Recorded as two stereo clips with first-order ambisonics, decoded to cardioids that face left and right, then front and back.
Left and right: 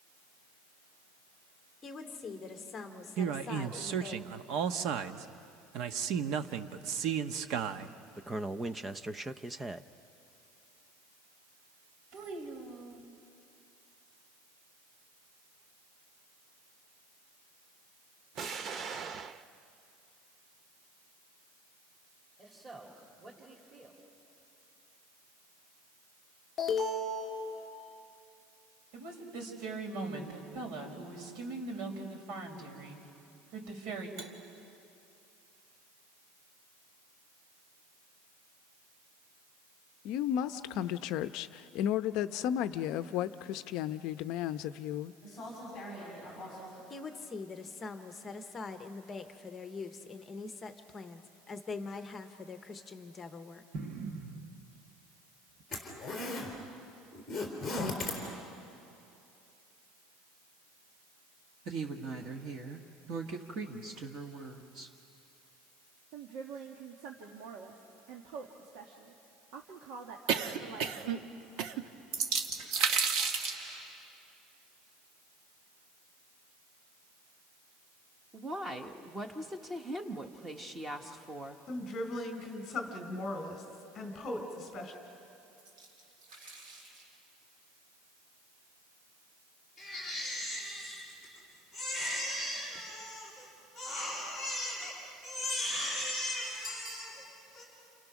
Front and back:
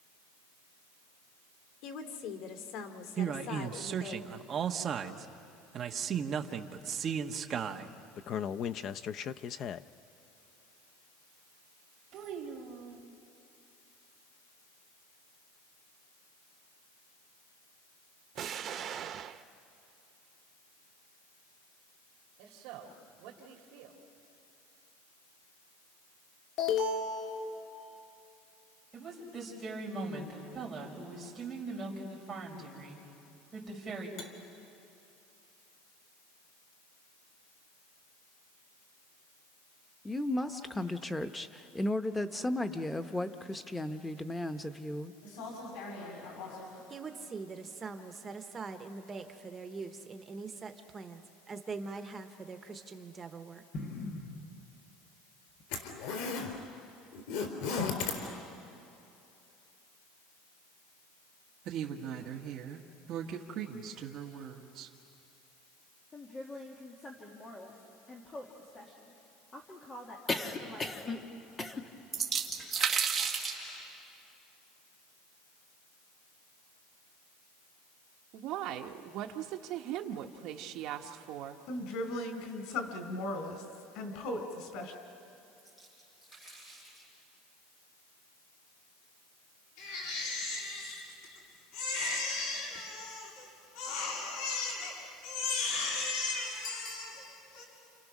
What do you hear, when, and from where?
1.8 s a woman speaking: 15° left, 2.5 m
3.2 s a man speaking: 120° right, 1.1 m
8.2 s a man speaking: 15° right, 0.5 m
12.1 s a child speaking: 125° right, 2.5 m
18.4 s an explosion: 140° right, 0.6 m
22.4 s a man speaking: 160° right, 2.5 m
26.6 s an alarm: 35° left, 3 m
28.9 s a woman speaking: 105° right, 5 m
34.2 s cutlery clinking: 50° right, 2 m
40.0 s a woman speaking: 85° left, 0.7 m
45.2 s a woman speaking: straight ahead, 6 m
46.9 s a woman speaking: 135° left, 1.0 m
53.7 s an explosion: 50° right, 1.7 m
55.7 s a zipper: 10° left, 4 m
61.6 s a woman speaking: 135° right, 1.5 m
66.1 s a woman speaking: 75° right, 1.9 m
70.3 s a cough: 75° right, 1.6 m
72.1 s a splash: 115° right, 1.6 m
78.3 s a woman speaking: 165° right, 1.3 m
81.7 s a woman speaking: 25° left, 4 m
85.6 s a splash: 80° right, 8 m
89.8 s a baby crying: 5° right, 7 m
96.6 s a bicycle bell: 30° right, 6 m